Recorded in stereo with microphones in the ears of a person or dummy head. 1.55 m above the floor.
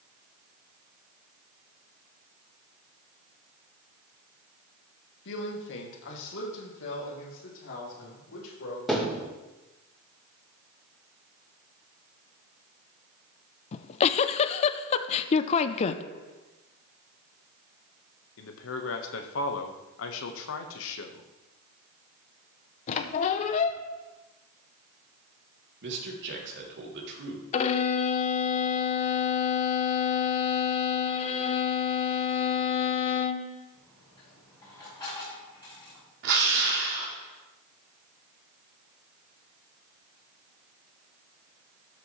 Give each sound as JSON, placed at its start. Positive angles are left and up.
{"t": 5.2, "sound": "a man speaking", "side_deg": 70, "distance_m": 1.8}
{"t": 8.9, "sound": "a thud", "side_deg": 0, "distance_m": 3.0}
{"t": 13.7, "sound": "a giggle", "side_deg": 35, "distance_m": 0.5}
{"t": 18.4, "sound": "a man speaking", "side_deg": 70, "distance_m": 1.2}
{"t": 22.9, "sound": "a squeak", "side_deg": 45, "distance_m": 0.6}
{"t": 25.8, "sound": "a man speaking", "side_deg": -65, "distance_m": 3.0}
{"t": 27.5, "sound": "a violin", "side_deg": 40, "distance_m": 0.5}
{"t": 33.7, "sound": "a dropped coin", "side_deg": 25, "distance_m": 4.5}
{"t": 36.2, "sound": "a drill", "side_deg": -55, "distance_m": 1.6}